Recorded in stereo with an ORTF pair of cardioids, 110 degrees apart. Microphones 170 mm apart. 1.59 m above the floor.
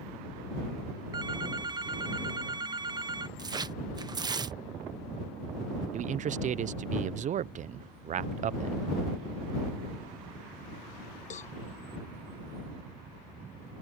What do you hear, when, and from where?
1.1 s a phone ringing: 25° right
3.4 s tearing paper: 25° right
5.9 s a man speaking: 45° right
11.3 s a cowbell: 45° left